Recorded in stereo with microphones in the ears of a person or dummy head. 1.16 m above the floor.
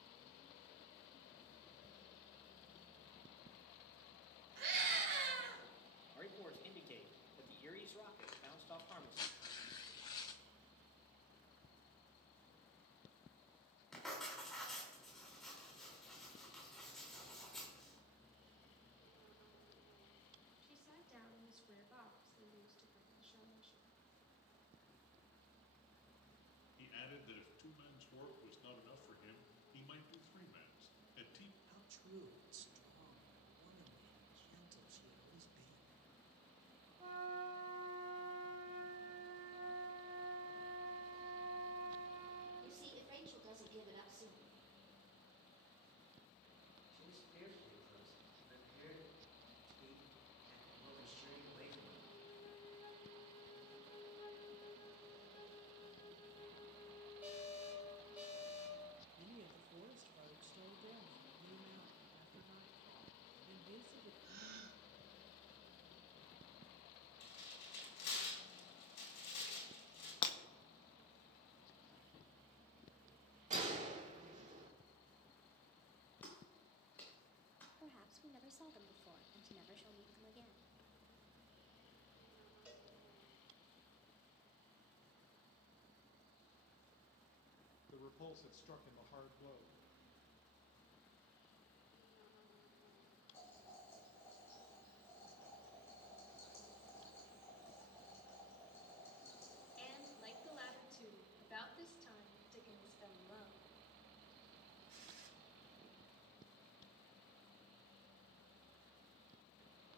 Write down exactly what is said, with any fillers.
Our reports indicate that the Eries rocket bounced off harmlessly. She sat down in the square box they used to bring the shell mission. He added that if two men's work was not enough for him, he might do three men's. And team. How true and strong, womanly, and gentle she had always been. You see, if Rachel doesn't give it up soon. She's fearfully close, but here, he and the woman straying away from him. Many of the forest folk stole down from the Blue Mountain after nightfall and visited the Perhaps we never saw them before, and never shall meet them again. The repulse had struck him a hard blow. And, like the latter two, about this time, Dickens fell in love.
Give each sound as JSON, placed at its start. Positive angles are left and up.
{"t": 4.5, "sound": "a scream", "side_deg": -70, "distance_m": 4.0}
{"t": 6.1, "sound": "a man speaking", "side_deg": 10, "distance_m": 1.4}
{"t": 8.2, "sound": "tearing paper", "side_deg": 25, "distance_m": 0.8}
{"t": 13.9, "sound": "writing", "side_deg": 5, "distance_m": 2.5}
{"t": 20.6, "sound": "a woman speaking", "side_deg": -5, "distance_m": 3.0}
{"t": 26.8, "sound": "a man speaking", "side_deg": 70, "distance_m": 1.6}
{"t": 31.7, "sound": "a man speaking", "side_deg": -70, "distance_m": 1.3}
{"t": 37.0, "sound": "a flute", "side_deg": -35, "distance_m": 4.0}
{"t": 42.6, "sound": "a woman speaking", "side_deg": -35, "distance_m": 1.5}
{"t": 46.9, "sound": "a man speaking", "side_deg": 0, "distance_m": 5.5}
{"t": 52.0, "sound": "a flute", "side_deg": 25, "distance_m": 0.5}
{"t": 57.2, "sound": "an alarm", "side_deg": -5, "distance_m": 4.0}
{"t": 59.2, "sound": "a woman speaking", "side_deg": -40, "distance_m": 0.7}
{"t": 64.2, "sound": "a gasp", "side_deg": -55, "distance_m": 1.0}
{"t": 67.2, "sound": "tearing paper", "side_deg": 60, "distance_m": 4.0}
{"t": 70.2, "sound": "breaking glass", "side_deg": 30, "distance_m": 0.8}
{"t": 73.5, "sound": "a gunshot", "side_deg": -35, "distance_m": 1.3}
{"t": 76.2, "sound": "a clap", "side_deg": 10, "distance_m": 3.0}
{"t": 77.8, "sound": "a woman speaking", "side_deg": -5, "distance_m": 0.7}
{"t": 82.7, "sound": "a cowbell", "side_deg": -10, "distance_m": 4.0}
{"t": 87.9, "sound": "a man speaking", "side_deg": 40, "distance_m": 0.5}
{"t": 93.3, "sound": "boiling", "side_deg": 20, "distance_m": 3.0}
{"t": 99.8, "sound": "a woman speaking", "side_deg": 5, "distance_m": 3.0}
{"t": 104.9, "sound": "a gunshot", "side_deg": -80, "distance_m": 4.0}